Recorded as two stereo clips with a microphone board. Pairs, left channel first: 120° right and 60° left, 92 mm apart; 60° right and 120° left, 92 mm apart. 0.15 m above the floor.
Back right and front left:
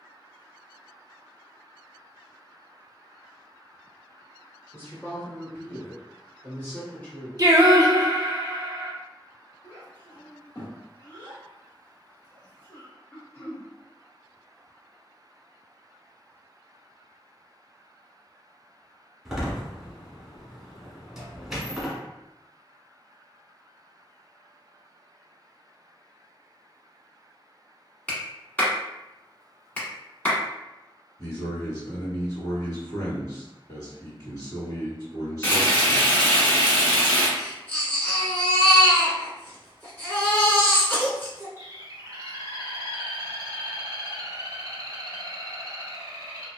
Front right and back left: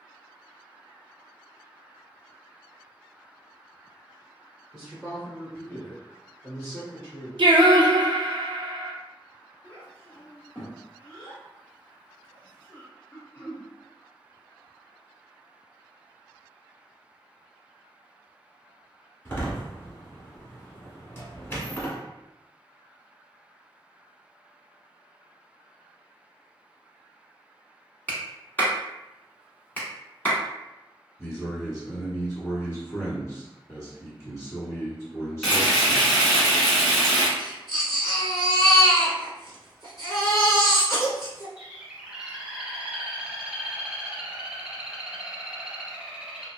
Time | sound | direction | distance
4.7 | a man speaking | 160° right | 1.9 m
7.4 | singing | 105° left | 0.6 m
9.6 | a child speaking | 120° right | 1.4 m
13.1 | throat clearing | 75° right | 1.3 m
19.2 | a door slam | 20° right | 1.1 m
28.1 | a clap | 90° right | 1.0 m
31.2 | a man speaking | 105° right | 1.6 m
35.4 | frying | 145° right | 1.0 m
37.4 | a baby crying | 75° right | 1.2 m
41.6 | a bird | 45° left | 0.8 m